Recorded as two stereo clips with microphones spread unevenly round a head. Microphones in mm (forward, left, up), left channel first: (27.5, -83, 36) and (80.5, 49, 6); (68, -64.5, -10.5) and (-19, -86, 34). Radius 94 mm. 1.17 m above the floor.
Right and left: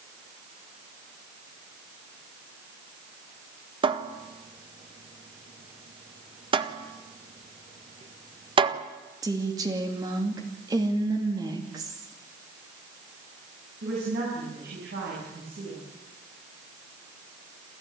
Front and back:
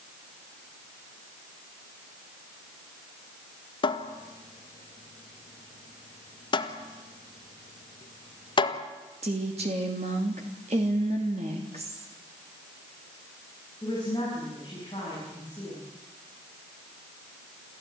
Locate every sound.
3.8 s a cupboard door: 20° left, 1.5 m
9.2 s a woman speaking: 135° left, 2.5 m
13.8 s a woman speaking: 80° left, 7.5 m